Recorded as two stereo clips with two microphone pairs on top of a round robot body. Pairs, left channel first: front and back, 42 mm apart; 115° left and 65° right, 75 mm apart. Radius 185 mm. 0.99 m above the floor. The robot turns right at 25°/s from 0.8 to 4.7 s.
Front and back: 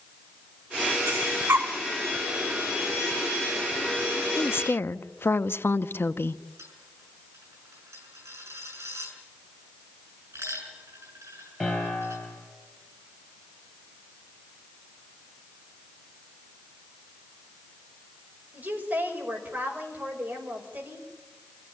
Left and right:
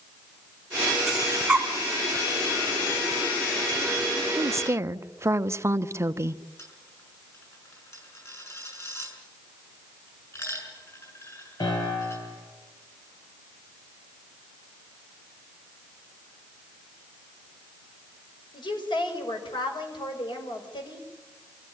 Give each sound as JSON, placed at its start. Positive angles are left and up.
{"t": 1.1, "sound": "breathing", "azimuth_deg": -150, "distance_m": 1.3}
{"t": 4.4, "sound": "a woman speaking", "azimuth_deg": -25, "distance_m": 1.0}
{"t": 6.6, "sound": "a dropped coin", "azimuth_deg": 165, "distance_m": 7.0}
{"t": 11.6, "sound": "a piano", "azimuth_deg": 85, "distance_m": 8.0}
{"t": 18.5, "sound": "a woman speaking", "azimuth_deg": 125, "distance_m": 5.0}